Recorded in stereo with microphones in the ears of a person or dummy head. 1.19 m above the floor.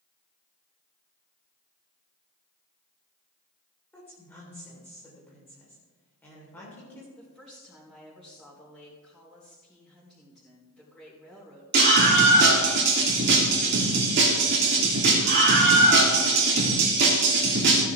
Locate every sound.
3.9 s a woman speaking: 10° left (ahead or behind), 4 m
7.2 s a woman speaking: centre (ahead or behind), 3.5 m
11.7 s a scream: 55° right (ahead or behind), 3 m